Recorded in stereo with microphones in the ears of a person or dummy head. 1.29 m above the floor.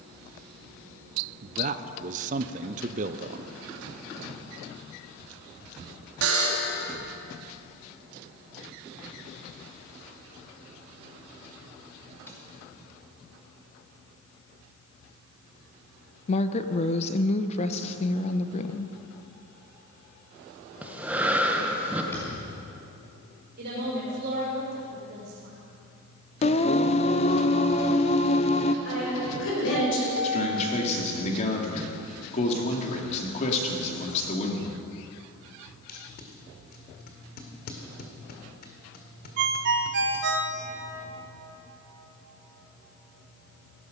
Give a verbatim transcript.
That was something to build on. Margaret rose and moved restlessly around the room. In a moment, Flora looked up with a little smile. I couldn't manage it. Strange faces in the garden caused wonderings and questions amongst the women.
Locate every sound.
1.4 s a man speaking: 35° right (ahead or behind), 0.6 m
6.2 s a buzzer: 75° right (ahead or behind), 1.8 m
12.3 s a cupboard door: 15° left (ahead or behind), 2 m
16.3 s a woman speaking: 40° left (ahead or behind), 0.8 m
20.8 s breathing: 5° right (ahead or behind), 1.1 m
22.1 s a thud: 20° left (ahead or behind), 5 m
23.6 s a woman speaking: 65° right (ahead or behind), 5 m
26.4 s singing: 35° left (ahead or behind), 0.6 m
28.9 s a woman speaking: 75° left (ahead or behind), 6 m
30.2 s a man speaking: 40° left (ahead or behind), 2 m
35.9 s tape being pulled: 45° left (ahead or behind), 1.6 m
39.4 s a ringtone: 60° right (ahead or behind), 0.9 m